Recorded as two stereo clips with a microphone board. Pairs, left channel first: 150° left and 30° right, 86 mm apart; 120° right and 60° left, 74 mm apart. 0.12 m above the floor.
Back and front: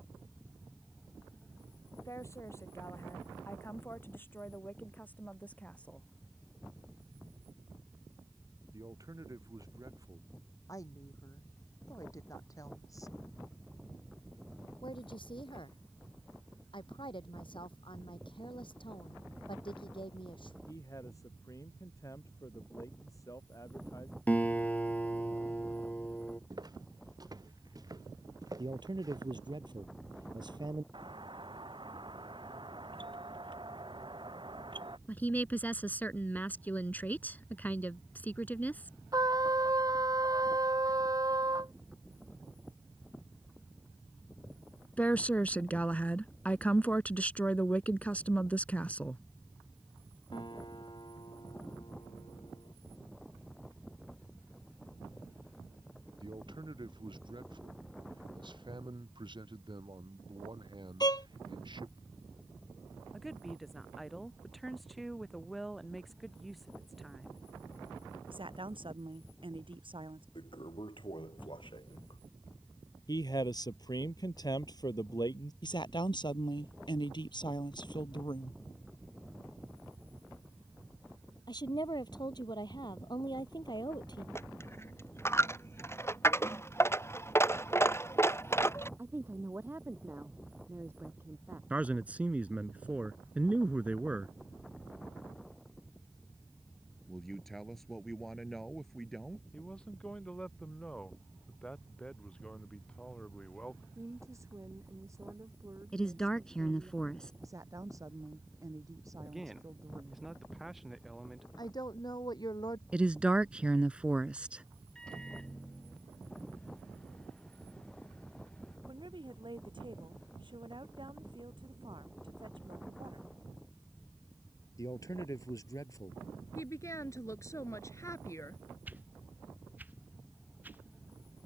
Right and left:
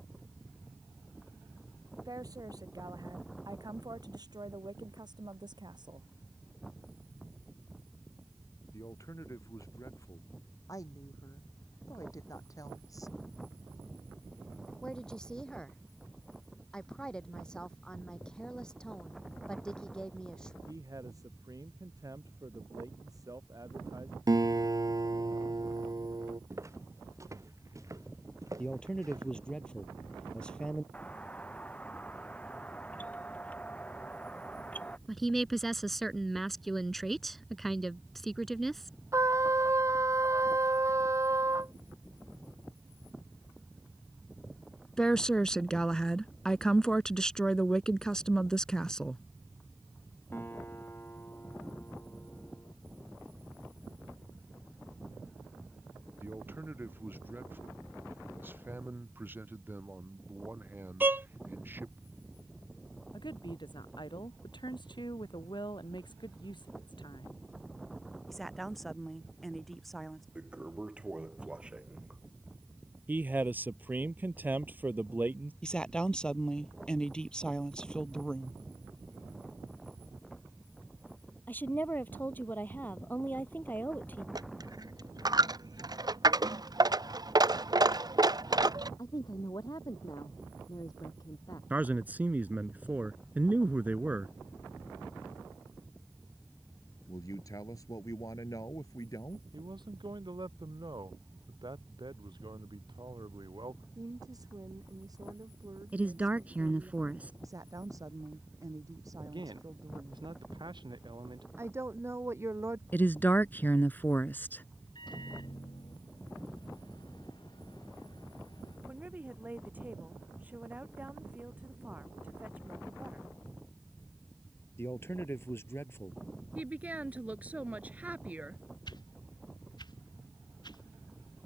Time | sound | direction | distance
2.0 | a woman speaking | 95° left | ?
8.7 | a man speaking | 75° right | ?
10.7 | a woman speaking | 160° right | ?
14.8 | a woman speaking | 160° left | ?
20.7 | a man speaking | 100° left | ?
24.3 | a guitar | 80° left | ?
26.5 | footsteps | 10° left | ?
28.6 | a man speaking | 45° right | ?
30.9 | a doorbell | 50° right | ?
35.1 | a woman speaking | 155° left | ?
39.1 | a trumpet | 10° left | ?
45.0 | a woman speaking | straight behind | ?
50.3 | a guitar | 175° left | ?
56.2 | a man speaking | 5° right | ?
61.0 | a violin | 120° left | ?
63.1 | a woman speaking | 120° right | ?
68.3 | a woman speaking | 35° right | ?
70.3 | a toilet flushing | 135° left | ?
73.1 | a man speaking | 120° left | ?
75.6 | a woman speaking | 160° left | ?
81.5 | a woman speaking | 175° left | ?
84.3 | a dropped coin | 90° left | ?
89.0 | a woman speaking | 90° right | ?
91.7 | a man speaking | 25° left | ?
97.1 | a man speaking | 125° right | ?
99.5 | a man speaking | 70° left | ?
104.0 | a woman speaking | 25° left | ?
105.9 | a woman speaking | 85° left | ?
107.4 | a woman speaking | 20° left | ?
109.2 | a man speaking | 60° left | ?
111.6 | a woman speaking | 115° left | ?
112.9 | a woman speaking | 90° right | ?
115.0 | a microwave | 130° right | ?
118.9 | a woman speaking | 10° right | ?
124.8 | a man speaking | 170° right | ?
126.5 | a woman speaking | 120° left | ?
128.9 | a whoosh | 100° right | ?